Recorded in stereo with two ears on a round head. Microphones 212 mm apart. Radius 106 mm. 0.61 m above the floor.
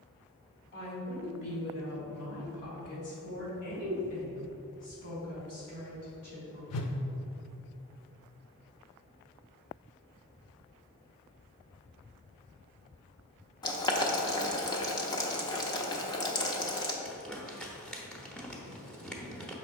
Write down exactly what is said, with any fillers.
"I wouldn't be without my pockets for anything," spoke up Striped Chipmunk.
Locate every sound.
0.7 s a woman speaking: 55° left (ahead or behind), 2 m; by 6.6 s 80° left, 5.5 m
6.7 s a whoosh: 70° left (ahead or behind), 0.7 m
13.6 s boiling: 20° left (ahead or behind), 0.7 m
17.1 s crumpling: 5° left (ahead or behind), 0.8 m